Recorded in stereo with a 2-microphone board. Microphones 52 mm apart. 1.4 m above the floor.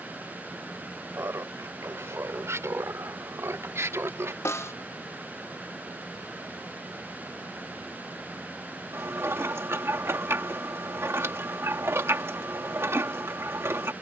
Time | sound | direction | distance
1.1 | laughter | 65° right (ahead or behind) | ?
4.5 | a snare drum | 60° left (ahead or behind) | ?
8.9 | dishes clattering | 55° right (ahead or behind) | ?